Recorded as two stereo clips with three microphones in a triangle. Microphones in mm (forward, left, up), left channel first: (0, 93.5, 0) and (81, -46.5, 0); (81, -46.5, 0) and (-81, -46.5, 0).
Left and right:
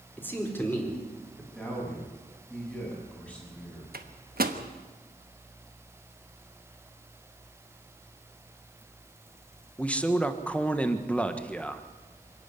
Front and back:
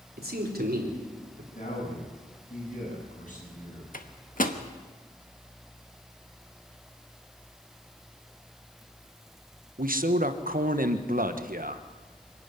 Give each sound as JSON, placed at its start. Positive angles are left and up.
{"t": 0.2, "sound": "a man speaking", "azimuth_deg": -160, "distance_m": 4.0}
{"t": 1.5, "sound": "a man speaking", "azimuth_deg": 40, "distance_m": 8.0}
{"t": 3.9, "sound": "a microwave", "azimuth_deg": -35, "distance_m": 1.3}
{"t": 9.8, "sound": "a man speaking", "azimuth_deg": -160, "distance_m": 1.3}